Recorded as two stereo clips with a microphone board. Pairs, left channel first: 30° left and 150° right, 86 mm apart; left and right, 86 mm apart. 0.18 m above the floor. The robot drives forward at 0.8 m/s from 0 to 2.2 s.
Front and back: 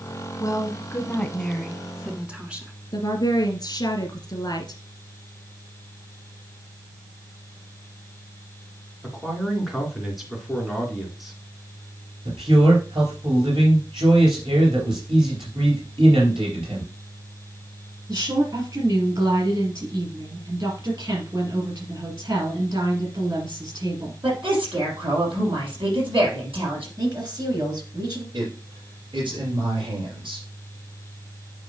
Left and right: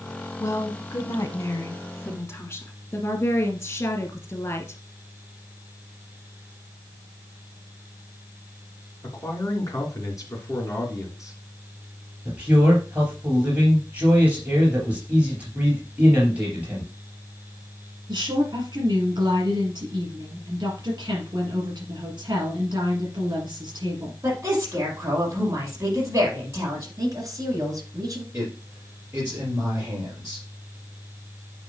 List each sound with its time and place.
0.4 s a woman speaking: 55° left, 1.3 m; by 2.7 s 135° left, 1.5 m
2.9 s a woman speaking: 45° left, 1.7 m
9.0 s a man speaking: 120° left, 2.5 m
12.2 s a man speaking: 160° right, 3.5 m
18.1 s a woman speaking: 120° right, 4 m
24.2 s a woman speaking: 140° right, 5.5 m
27.0 s a woman speaking: 130° right, 3 m
28.3 s a man speaking: 140° right, 4 m